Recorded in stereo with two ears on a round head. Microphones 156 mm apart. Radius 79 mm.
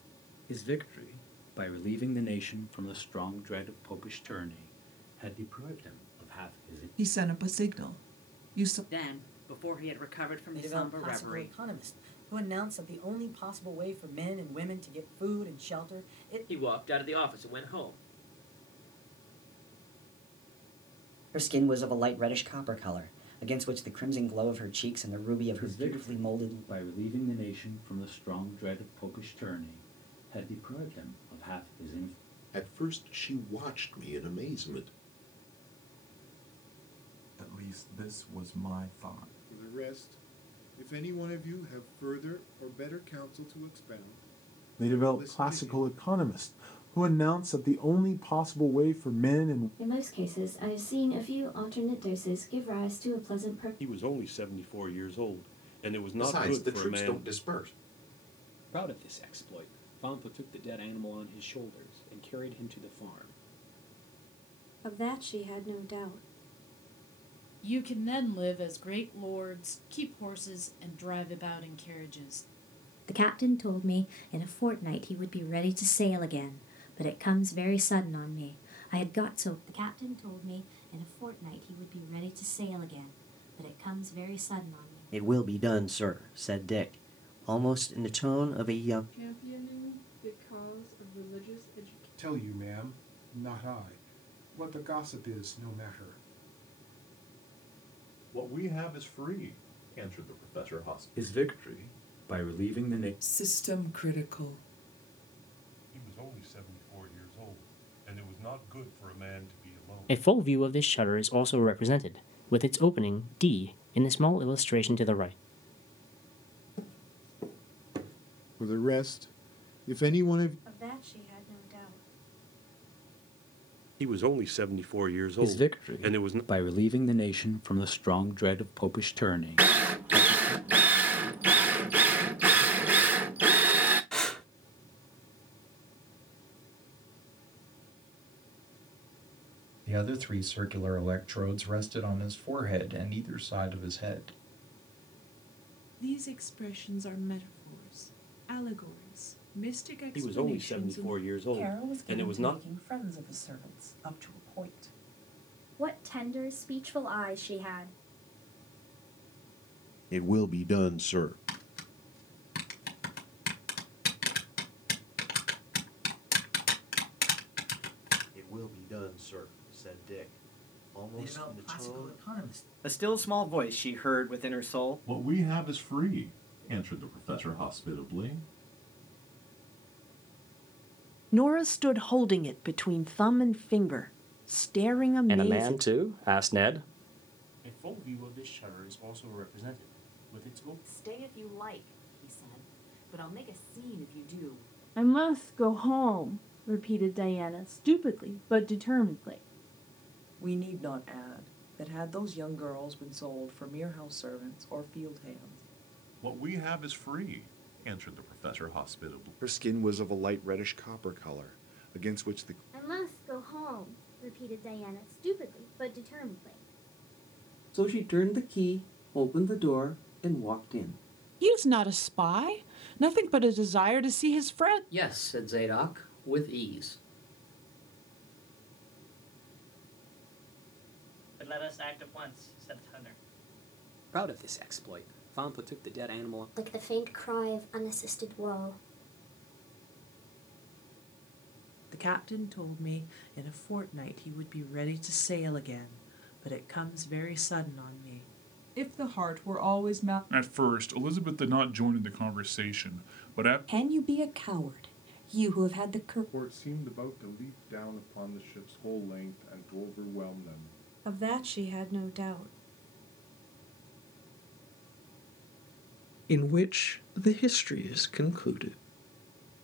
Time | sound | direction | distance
0.5 | a man speaking | 70° left (ahead or behind) | 1.4 m
7.0 | a woman speaking | 60° right (ahead or behind) | 1.1 m
8.9 | a woman speaking | 60° left (ahead or behind) | 1.9 m
10.5 | a man speaking | 40° right (ahead or behind) | 1.7 m
16.5 | a man speaking | 80° left | 2 m
21.3 | a man speaking | 35° right (ahead or behind) | 1.9 m
25.6 | a man speaking | 30° left (ahead or behind) | 1.8 m
32.5 | a man speaking | 45° left (ahead or behind) | 2.5 m
37.4 | a man speaking | 15° right (ahead or behind) | 5.5 m
39.5 | a man speaking | 70° left (ahead or behind) | 1.6 m
44.8 | a man speaking | 15° left (ahead or behind) | 0.7 m
49.8 | a woman speaking | 35° left (ahead or behind) | 3 m
53.8 | a man speaking | 40° left (ahead or behind) | 1.0 m
56.2 | a man speaking | 35° left (ahead or behind) | 3 m
58.7 | a man speaking | 35° left (ahead or behind) | 1.0 m
64.8 | a woman speaking | 30° left (ahead or behind) | 1.4 m
67.6 | a woman speaking | 45° left (ahead or behind) | 1.2 m
73.1 | a woman speaking | 55° left (ahead or behind) | 1.3 m
79.7 | a woman speaking | 35° right (ahead or behind) | 3.5 m
85.1 | a man speaking | centre (ahead or behind) | 0.8 m
89.1 | a woman speaking | 70° left (ahead or behind) | 2 m
92.2 | a man speaking | 40° right (ahead or behind) | 2 m
98.3 | a man speaking | 55° left (ahead or behind) | 2.5 m
101.2 | a man speaking | 10° left (ahead or behind) | 2.0 m
103.2 | a woman speaking | 50° left (ahead or behind) | 2.5 m
105.9 | a man speaking | centre (ahead or behind) | 6 m
110.1 | a man speaking | 40° left (ahead or behind) | 0.5 m
116.8 | footsteps | 50° left (ahead or behind) | 1.4 m
118.6 | a man speaking | 25° left (ahead or behind) | 0.5 m
120.7 | a woman speaking | 5° right (ahead or behind) | 4.5 m
124.0 | a man speaking | 70° right (ahead or behind) | 0.6 m
125.4 | a man speaking | 25° left (ahead or behind) | 0.5 m
129.6 | a drill | 10° right (ahead or behind) | 0.7 m
134.1 | breathing | 5° left (ahead or behind) | 0.8 m
139.9 | a man speaking | 30° right (ahead or behind) | 3.5 m
146.0 | a woman speaking | 60° left (ahead or behind) | 1.4 m
150.2 | a man speaking | 35° left (ahead or behind) | 1.4 m
151.5 | a woman speaking | 20° right (ahead or behind) | 5.5 m
155.8 | a woman speaking | 15° right (ahead or behind) | 2 m
160.1 | a man speaking | 45° left (ahead or behind) | 0.6 m
161.5 | tapping | 65° left (ahead or behind) | 2 m
168.3 | a man speaking | 5° left (ahead or behind) | 3 m
171.2 | a man speaking | 5° left (ahead or behind) | 6 m
172.8 | a man speaking | 10° left (ahead or behind) | 1.4 m
175.1 | a man speaking | 30° right (ahead or behind) | 4.5 m
181.3 | a woman speaking | 5° left (ahead or behind) | 0.6 m
185.3 | a man speaking | 20° right (ahead or behind) | 0.7 m
187.6 | a man speaking | 35° right (ahead or behind) | 2.5 m
190.8 | a woman speaking | 15° left (ahead or behind) | 3.5 m
195.0 | a woman speaking | 5° left (ahead or behind) | 0.6 m
200.4 | a woman speaking | 5° right (ahead or behind) | 1.7 m
206.2 | a man speaking | 70° right (ahead or behind) | 0.9 m
209.4 | a man speaking | 55° right (ahead or behind) | 0.7 m
212.7 | a woman speaking | 5° left (ahead or behind) | 1.2 m
217.7 | a woman speaking | 30° left (ahead or behind) | 1.4 m
221.4 | a woman speaking | 35° right (ahead or behind) | 0.6 m
224.9 | a man speaking | 60° left (ahead or behind) | 1.8 m
231.4 | a man speaking | 5° left (ahead or behind) | 5 m
234.1 | a man speaking | 20° right (ahead or behind) | 0.8 m
236.6 | a woman speaking | 20° left (ahead or behind) | 3.5 m
241.9 | a woman speaking | 70° left (ahead or behind) | 1.2 m
248.8 | a woman speaking | 20° right (ahead or behind) | 1.1 m
250.3 | a man speaking | 55° right (ahead or behind) | 0.8 m
253.7 | a woman speaking | 30° right (ahead or behind) | 1.2 m
256.3 | a man speaking | 70° left (ahead or behind) | 1.3 m
261.1 | a woman speaking | 35° right (ahead or behind) | 1.6 m
266.3 | a woman speaking | 65° left (ahead or behind) | 0.8 m